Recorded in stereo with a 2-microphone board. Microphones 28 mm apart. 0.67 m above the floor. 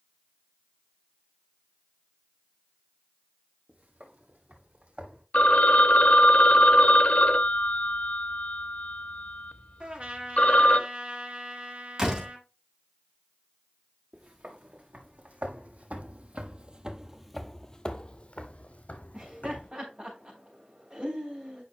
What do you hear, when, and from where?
3.7 s footsteps: 50° right (ahead or behind), 2 m; by 5.2 s 55° right (ahead or behind), 2.5 m
5.3 s a phone ringing: 55° left (ahead or behind), 0.7 m
9.8 s a trumpet: 45° right (ahead or behind), 1.5 m
12.0 s a door slam: 25° right (ahead or behind), 2.5 m
14.1 s footsteps: 70° right (ahead or behind), 2.5 m; by 19.7 s 70° left (ahead or behind), 2 m
19.1 s laughter: 40° right (ahead or behind), 3 m